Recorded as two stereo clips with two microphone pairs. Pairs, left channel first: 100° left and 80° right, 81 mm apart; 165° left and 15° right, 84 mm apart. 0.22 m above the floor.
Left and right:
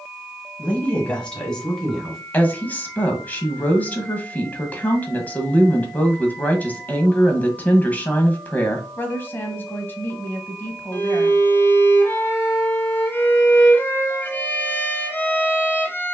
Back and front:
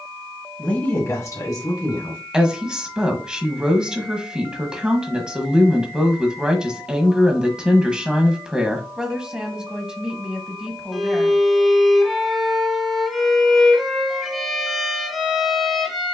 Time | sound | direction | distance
0.6 | a woman speaking | 105° left | 1.2 m
2.3 | a woman speaking | 50° left | 1.1 m
9.0 | a woman speaking | 55° left | 1.2 m
10.9 | a violin | 70° left | 1.0 m